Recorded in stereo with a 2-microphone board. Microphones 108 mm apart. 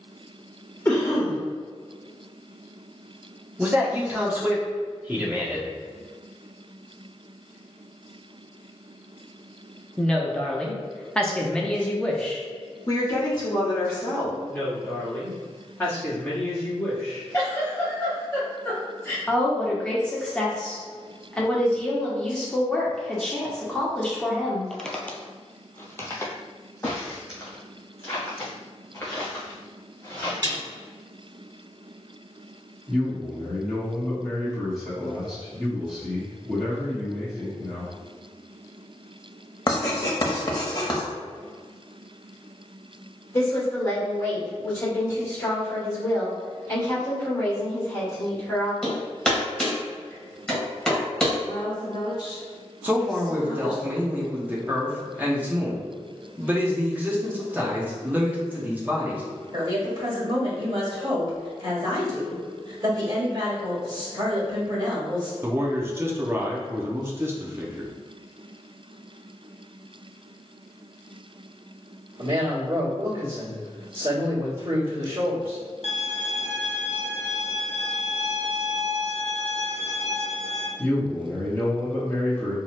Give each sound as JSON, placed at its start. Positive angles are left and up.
{"t": 0.8, "sound": "a cough", "side_deg": 20, "distance_m": 0.9}
{"t": 3.6, "sound": "a man speaking", "side_deg": -15, "distance_m": 1.0}
{"t": 10.0, "sound": "a woman speaking", "side_deg": 5, "distance_m": 0.6}
{"t": 12.9, "sound": "a woman speaking", "side_deg": 35, "distance_m": 1.2}
{"t": 14.4, "sound": "a woman speaking", "side_deg": 15, "distance_m": 1.3}
{"t": 17.3, "sound": "a giggle", "side_deg": 25, "distance_m": 1.4}
{"t": 19.3, "sound": "a woman speaking", "side_deg": 10, "distance_m": 1.1}
{"t": 24.7, "sound": "footsteps", "side_deg": 5, "distance_m": 0.6}
{"t": 30.4, "sound": "a snare drum", "side_deg": -35, "distance_m": 1.9}
{"t": 32.9, "sound": "a man speaking", "side_deg": 5, "distance_m": 1.2}
{"t": 39.7, "sound": "writing", "side_deg": 35, "distance_m": 0.8}
{"t": 43.3, "sound": "a woman speaking", "side_deg": 25, "distance_m": 2.0}
{"t": 48.8, "sound": "hammering", "side_deg": 5, "distance_m": 1.5}
{"t": 51.4, "sound": "a woman speaking", "side_deg": 40, "distance_m": 0.9}
{"t": 52.8, "sound": "a man speaking", "side_deg": -15, "distance_m": 0.9}
{"t": 59.5, "sound": "a woman speaking", "side_deg": -40, "distance_m": 1.5}
{"t": 65.4, "sound": "a man speaking", "side_deg": -20, "distance_m": 0.6}
{"t": 72.2, "sound": "a man speaking", "side_deg": -45, "distance_m": 1.4}
{"t": 75.8, "sound": "a violin", "side_deg": 65, "distance_m": 0.6}
{"t": 80.8, "sound": "a man speaking", "side_deg": 15, "distance_m": 1.2}